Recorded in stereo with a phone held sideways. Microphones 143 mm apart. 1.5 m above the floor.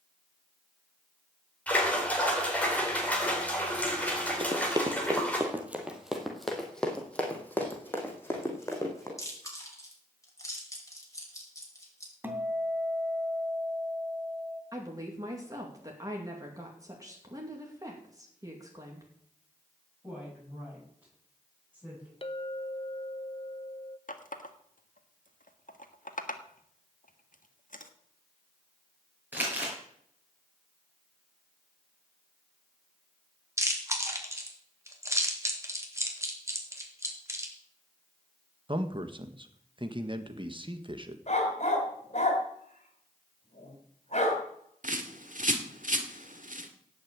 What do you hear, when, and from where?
1.7 s a splash: 10° left (ahead or behind), 4 m
4.4 s running footsteps: 35° right (ahead or behind), 2.5 m; by 9.1 s 20° left (ahead or behind), 6 m
9.2 s chewing: 20° left (ahead or behind), 6 m
12.2 s a guitar: 15° right (ahead or behind), 2.5 m
14.7 s a woman speaking: 25° right (ahead or behind), 2.5 m
20.0 s a woman speaking: 10° right (ahead or behind), 9.5 m
22.2 s a clink: 40° left (ahead or behind), 1.0 m
24.1 s a running tap: 65° left (ahead or behind), 1.6 m
29.3 s crumpling: 10° right (ahead or behind), 7.5 m
33.6 s chewing: 20° right (ahead or behind), 3 m
38.7 s a man speaking: 35° right (ahead or behind), 1.6 m
41.3 s a dog barking: 50° left (ahead or behind), 3.5 m
44.8 s a bird: 65° right (ahead or behind), 2.0 m